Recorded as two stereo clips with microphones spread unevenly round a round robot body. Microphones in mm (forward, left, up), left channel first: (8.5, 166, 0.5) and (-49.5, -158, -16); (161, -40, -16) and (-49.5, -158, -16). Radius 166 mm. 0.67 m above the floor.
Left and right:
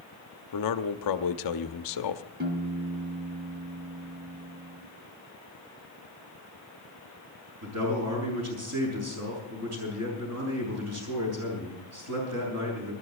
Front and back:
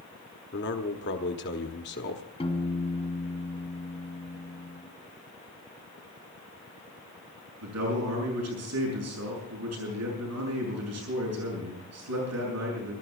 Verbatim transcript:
Bernard will probably tell you himself. The double army which had saved itself, but which had yet been unable to destroy its enemy, slept that night in the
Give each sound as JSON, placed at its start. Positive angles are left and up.
{"t": 0.5, "sound": "a man speaking", "azimuth_deg": 75, "distance_m": 0.9}
{"t": 2.4, "sound": "a piano", "azimuth_deg": -35, "distance_m": 2.5}
{"t": 7.6, "sound": "a man speaking", "azimuth_deg": -145, "distance_m": 7.0}